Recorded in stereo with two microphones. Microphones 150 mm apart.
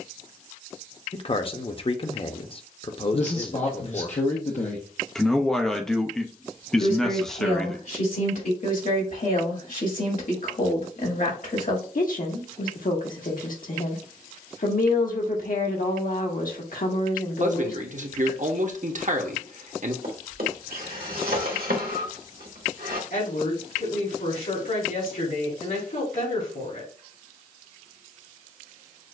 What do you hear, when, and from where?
1.1 s a man speaking: 35° left (ahead or behind), 0.6 m
3.1 s a man speaking: 50° left (ahead or behind), 0.8 m
5.2 s a man speaking: 5° left (ahead or behind), 0.5 m
6.8 s a woman speaking: 70° left (ahead or behind), 3 m
8.6 s a woman speaking: 65° left (ahead or behind), 2.0 m
11.9 s a woman speaking: 65° left (ahead or behind), 1.3 m
17.4 s a man speaking: 60° right (ahead or behind), 0.9 m
20.0 s a drawer: 80° right, 1.3 m
23.1 s a woman speaking: 75° left (ahead or behind), 3 m